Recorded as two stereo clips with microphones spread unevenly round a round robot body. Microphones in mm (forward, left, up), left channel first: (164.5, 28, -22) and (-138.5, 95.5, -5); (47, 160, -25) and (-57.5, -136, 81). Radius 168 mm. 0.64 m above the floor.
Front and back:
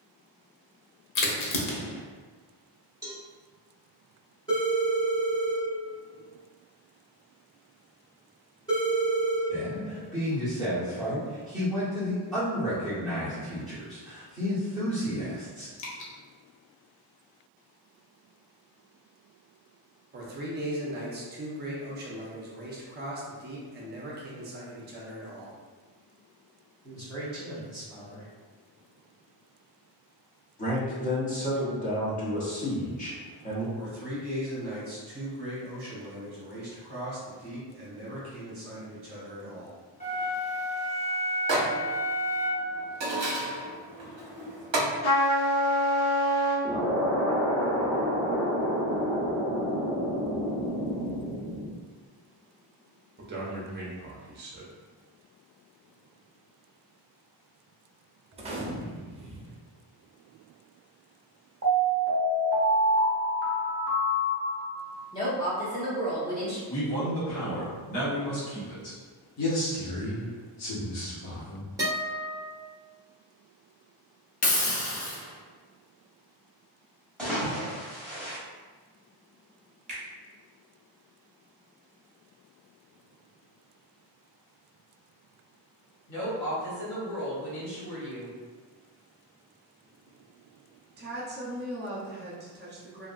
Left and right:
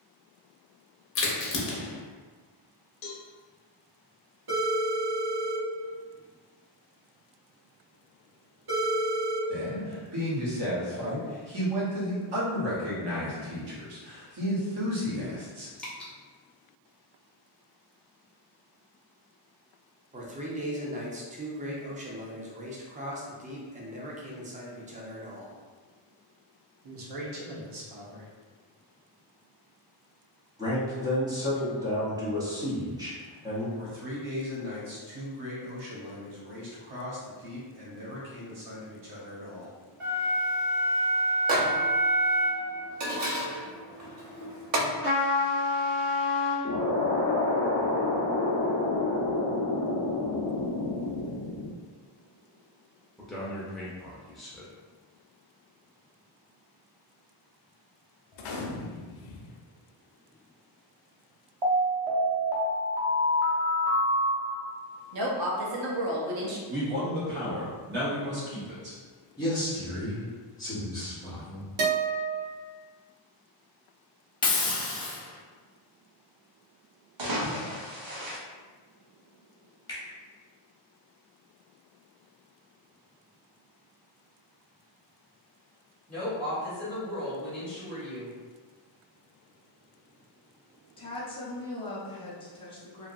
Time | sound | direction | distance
1.1 | a crack | 15° left | 0.8 m
3.0 | a cowbell | 90° left | 0.9 m
4.5 | a phone ringing | 85° right | 1.5 m
9.5 | a man speaking | 100° right | 1.2 m
15.8 | dripping | 10° left | 0.5 m
20.1 | a man speaking | 165° left | 0.6 m
26.8 | a man speaking | 85° right | 0.9 m
30.6 | a man speaking | 5° right | 0.9 m
33.8 | a man speaking | 140° right | 1.3 m
40.0 | a flute | 85° right | 1.1 m
41.5 | a microwave | 155° right | 1.0 m
45.0 | a trumpet | 40° right | 1.3 m
46.6 | an explosion | 55° left | 0.8 m
53.2 | a man speaking | 130° left | 0.6 m
58.3 | a gunshot | 100° left | 0.5 m
61.6 | an alarm | 130° right | 0.8 m
65.1 | a woman speaking | 85° right | 0.8 m
66.7 | a man speaking | 45° right | 1.3 m
69.4 | a man speaking | 10° left | 0.9 m
71.8 | a guitar | 110° right | 0.9 m
74.4 | a hiss | 35° left | 0.7 m
77.2 | a splash | 100° right | 0.8 m
79.9 | a finger snap | 110° left | 1.0 m
86.1 | a woman speaking | 5° right | 1.8 m
91.0 | a woman speaking | 120° left | 0.9 m